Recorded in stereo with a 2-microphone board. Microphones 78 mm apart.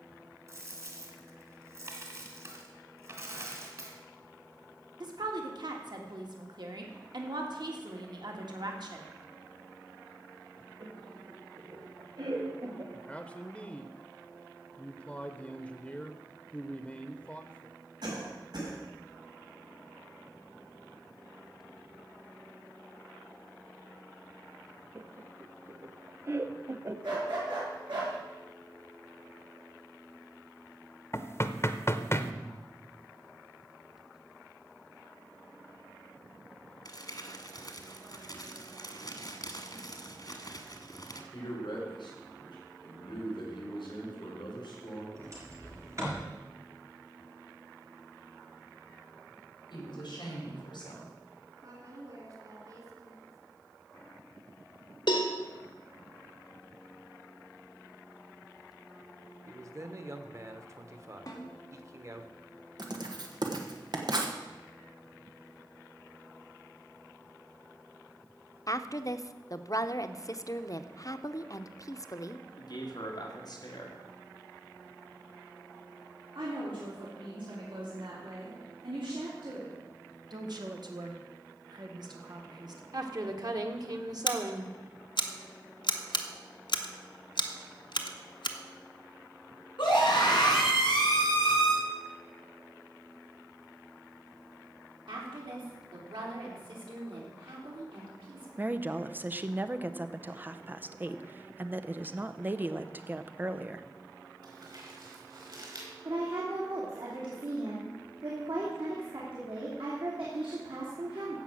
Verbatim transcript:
"It's probably the cat," said Policeman Cleary, and walked hastily in the other direction. "Perhaps indeed," replied the engineer, who remained thoughtful. Peter read this and knew that he was in for another storm. He was ashamed of herself. He was then a young man of twenty-five, eking out After this, the brother and sister lived happily and peacefully. Gave her a baffled stare. "I know what your foot means when it goes in that way, and you shan't do it." "Don't show it to her," cried Mister Copperfeast. After the cutting came the sewing. After this, the brother and sister lived happily and peacefully. Mary Jolliffe says she never gets up until half past eight, and that it is not ladylike to get up earlier. "But I had no hopes ever to see him, but quite unexpectedly I heard that he should pass through Kent.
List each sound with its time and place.
0.5 s a dropped coin: 40° right (ahead or behind), 2.5 m
5.0 s a woman speaking: 65° right (ahead or behind), 1.8 m
10.8 s laughter: 55° right (ahead or behind), 2.5 m
12.9 s a man speaking: 10° left (ahead or behind), 0.7 m
18.0 s a cough: 70° right (ahead or behind), 7.5 m
24.9 s laughter: 35° right (ahead or behind), 0.7 m
27.0 s a dog barking: 80° right, 5.5 m
31.1 s knocking: 30° left (ahead or behind), 0.8 m
36.9 s crumpling: 55° left (ahead or behind), 1.4 m
41.3 s a man speaking: 70° left (ahead or behind), 6 m
45.1 s a sliding door: 40° right (ahead or behind), 4 m
49.7 s a woman speaking: 65° left (ahead or behind), 5 m
51.6 s a woman speaking: 55° right (ahead or behind), 3.5 m
55.1 s a cowbell: 70° left (ahead or behind), 2 m
59.5 s a man speaking: 40° right (ahead or behind), 1.1 m
61.3 s a snare drum: 45° left (ahead or behind), 3.5 m
62.8 s writing: 60° right (ahead or behind), 1.5 m
68.7 s a woman speaking: 45° left (ahead or behind), 0.7 m
72.6 s a man speaking: 60° left (ahead or behind), 2.5 m
76.3 s a woman speaking: 85° right, 3.5 m
80.3 s a woman speaking: 60° right (ahead or behind), 2.0 m
82.9 s a woman speaking: 55° right (ahead or behind), 1.5 m
84.3 s scissors: 75° left (ahead or behind), 1.0 m
89.8 s a scream: 70° left (ahead or behind), 6 m
95.1 s a woman speaking: 75° right (ahead or behind), 4 m
98.6 s a woman speaking: 20° right (ahead or behind), 0.7 m
104.4 s crumpling: 65° right (ahead or behind), 4.5 m
106.0 s a woman speaking: 75° right (ahead or behind), 3 m